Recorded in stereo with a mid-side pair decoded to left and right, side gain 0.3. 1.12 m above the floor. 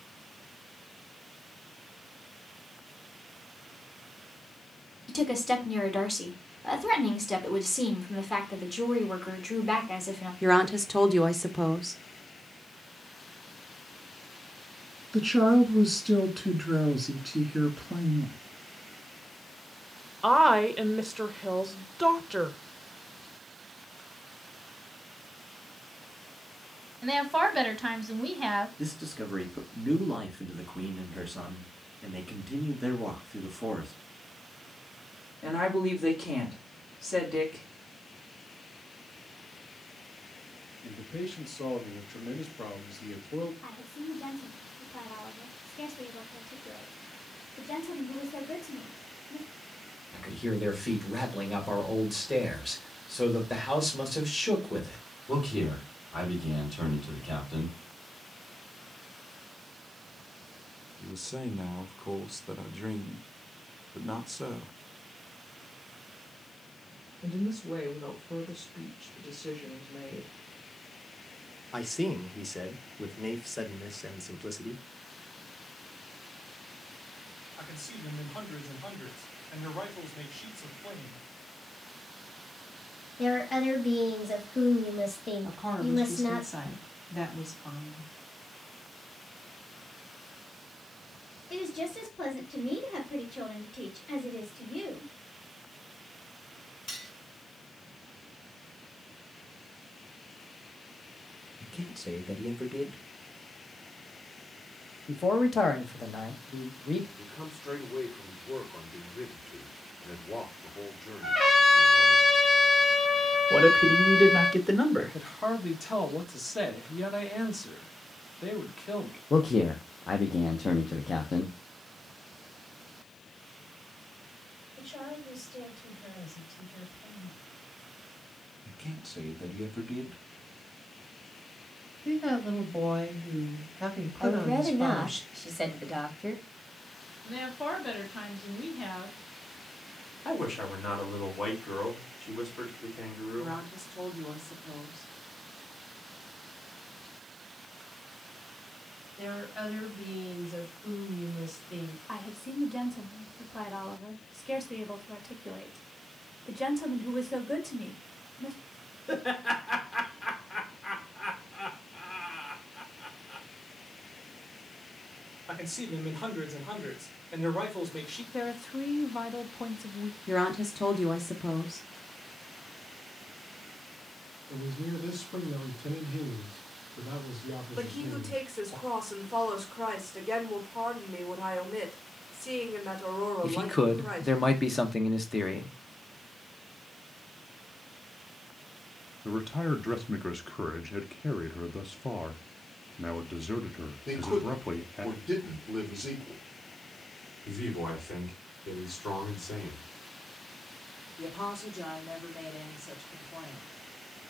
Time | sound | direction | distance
5.1 | a woman speaking | 30° left | 1.5 m
10.4 | a woman speaking | 5° left | 0.7 m
15.1 | a woman speaking | straight ahead | 1.6 m
20.2 | a woman speaking | 10° right | 0.7 m
27.0 | a woman speaking | 15° right | 0.9 m
28.8 | a man speaking | 5° left | 1.9 m
35.4 | a woman speaking | 60° left | 1.8 m
40.8 | a man speaking | 60° left | 1.0 m
43.6 | a woman speaking | 70° left | 2.5 m
50.1 | a man speaking | 20° left | 1.8 m
55.3 | a man speaking | 50° left | 3 m
61.0 | a man speaking | 10° left | 0.9 m
67.2 | a woman speaking | 20° left | 1.2 m
71.7 | a man speaking | 20° left | 0.8 m
77.6 | a man speaking | 65° left | 3 m
83.2 | a woman speaking | 45° left | 1.0 m
85.4 | a woman speaking | 10° left | 2 m
91.5 | a woman speaking | 65° left | 3 m
96.9 | cutlery clinking | 60° left | 3 m
101.6 | a man speaking | 15° left | 1.1 m
105.1 | a man speaking | 55° left | 0.9 m
107.2 | a man speaking | 55° left | 3 m
111.2 | a trumpet | 55° left | 2 m
113.5 | a man speaking | 15° left | 1.0 m
115.0 | a man speaking | 35° left | 1.0 m
119.3 | a man speaking | 50° left | 0.5 m
124.8 | a woman speaking | 60° left | 3 m
128.7 | a man speaking | 10° left | 1.7 m
132.1 | a woman speaking | 15° left | 1.9 m
134.2 | a woman speaking | 10° left | 1.5 m
137.2 | a woman speaking | 40° left | 1.1 m
140.2 | a man speaking | 50° left | 2.0 m
143.4 | a woman speaking | 45° left | 2 m
149.2 | a woman speaking | 45° left | 2.5 m
152.1 | a woman speaking | 15° left | 1.5 m
159.1 | laughter | 20° left | 1.2 m
165.5 | a man speaking | 25° left | 1.7 m
168.3 | a woman speaking | 50° left | 0.5 m
170.3 | a woman speaking | 25° left | 0.7 m
174.5 | a man speaking | 65° left | 1.5 m
177.8 | a woman speaking | 25° left | 1.7 m
183.4 | a man speaking | 35° left | 0.7 m
189.2 | a man speaking | 25° left | 0.6 m
194.1 | a man speaking | 25° left | 1.8 m
197.4 | a man speaking | 60° left | 3 m
201.2 | a woman speaking | 55° left | 3 m